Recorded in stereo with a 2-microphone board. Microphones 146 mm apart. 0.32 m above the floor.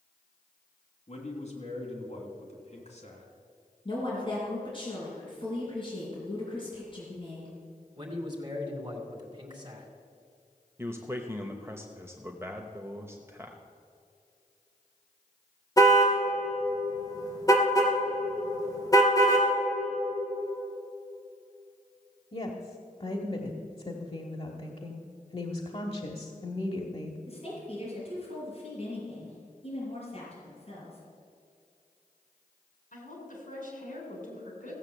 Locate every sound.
1.1 s a man speaking: 50° left (ahead or behind), 2.5 m
3.9 s a woman speaking: 35° left (ahead or behind), 3.5 m
8.0 s a man speaking: 30° right (ahead or behind), 2.5 m
10.8 s a man speaking: 15° right (ahead or behind), 0.9 m
15.8 s a car horn: 25° left (ahead or behind), 3 m
22.3 s a woman speaking: 40° left (ahead or behind), 1.2 m
27.3 s a woman speaking: 45° left (ahead or behind), 5.5 m
32.9 s a woman speaking: 65° left (ahead or behind), 4 m